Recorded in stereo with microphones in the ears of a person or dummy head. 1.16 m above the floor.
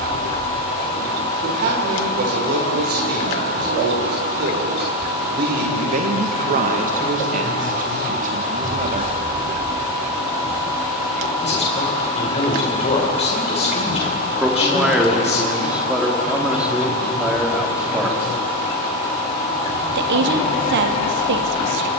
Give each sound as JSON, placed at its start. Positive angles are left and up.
{"t": 1.4, "sound": "a man speaking", "side_deg": -50, "distance_m": 4.0}
{"t": 5.8, "sound": "a man speaking", "side_deg": -40, "distance_m": 1.5}
{"t": 11.4, "sound": "a man speaking", "side_deg": 35, "distance_m": 4.0}
{"t": 14.4, "sound": "a man speaking", "side_deg": -5, "distance_m": 3.0}
{"t": 19.9, "sound": "a woman speaking", "side_deg": -65, "distance_m": 1.5}